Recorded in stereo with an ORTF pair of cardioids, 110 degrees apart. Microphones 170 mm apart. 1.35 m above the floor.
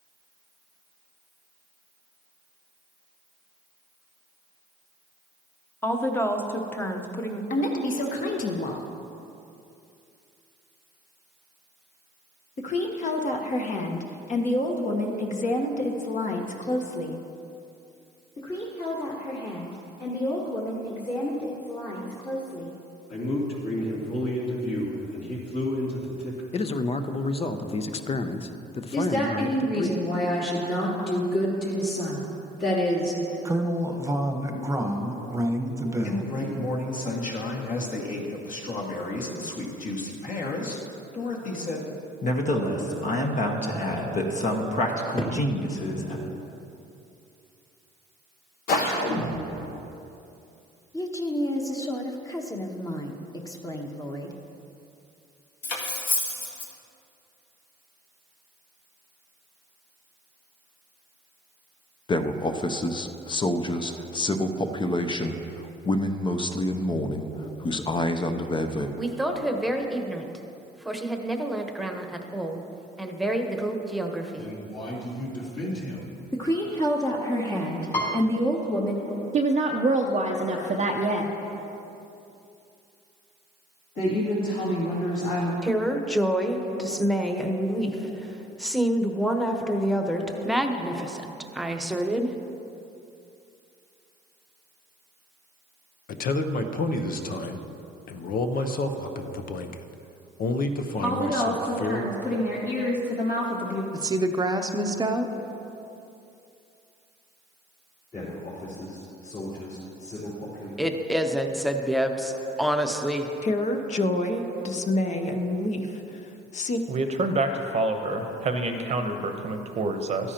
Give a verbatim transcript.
All the dolls took turns putting... I meant to be so kind to you all. The Queen held out her hand, and the old woman examined its lines closely. The Queen held out her hand, and the old woman examined its lines closely. I moved to bring him fully into view, and he flew into the thick... It is a remarkable result of these experiments that the... Is that any reason why I should not do good to his son? That is... Colonel von Grum rang the bell. In the bright morning sunshine, as they ate of the strawberries and sweet juicy pears, Dorothy said, Nevertheless, I am bound to add that some practical geniuses have... Eugenia is a sort of cousin of mine, explained Lloyd. There were officers, soldiers, civil population, women mostly in mourning, whose eyes under their veil. We thought her very ignorant, for she had never learnt grammar at all, and very little geography. Then why do you defend him? The Queen held out her hand, and the old woman... He was not world-wise enough for that yet. They even tell me wonders out. Terror, joy, dismay, and relief seemed one after the other to... Magnificent, I asserted. I tethered my pony this time and rolled myself up into the blanket, only to find All myself very... putting their ears to the mouth of the blue. See the grass missed out? There were officers, soldiers, civil population. It isn't, said Bibbs, honestly. Terror, joy, dismay, and relief. See, we had turned back to follow her, having encountered her coming towards us.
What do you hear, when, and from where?
5.8 s a woman speaking: 15° left, 0.9 m
7.5 s a woman speaking: 50° left, 1.2 m
12.6 s a woman speaking: 45° left, 1.3 m
18.4 s a woman speaking: 25° left, 1.4 m
23.1 s a man speaking: 60° left, 2.5 m
26.5 s a man speaking: 35° left, 0.6 m
28.9 s a woman speaking: 55° left, 3.5 m
33.5 s a man speaking: 15° right, 1.0 m
36.0 s a man speaking: 50° left, 1.9 m
42.2 s a man speaking: 45° left, 1.1 m
45.2 s a thud: 30° left, 2.0 m
48.7 s a whoosh: 60° left, 1.1 m
50.9 s a woman speaking: 20° left, 1.1 m
55.6 s cutlery clinking: 60° left, 2 m
62.1 s a man speaking: 30° left, 0.6 m
69.0 s a woman speaking: straight ahead, 1.1 m
74.4 s a man speaking: 45° left, 3 m
76.3 s a woman speaking: 15° left, 0.8 m
77.9 s a piano: 45° left, 3.5 m
79.3 s a woman speaking: 45° right, 0.5 m
84.0 s a woman speaking: 55° left, 2.5 m
85.6 s a woman speaking: 5° left, 1.1 m
90.5 s a woman speaking: 5° right, 0.8 m
96.1 s a man speaking: 65° left, 0.7 m
101.0 s a woman speaking: 60° left, 1.9 m
103.9 s a woman speaking: 25° right, 0.7 m
108.1 s a man speaking: 50° left, 3.5 m
110.8 s a woman speaking: straight ahead, 0.8 m
113.4 s a woman speaking: 45° left, 0.8 m
116.9 s a man speaking: 40° right, 0.9 m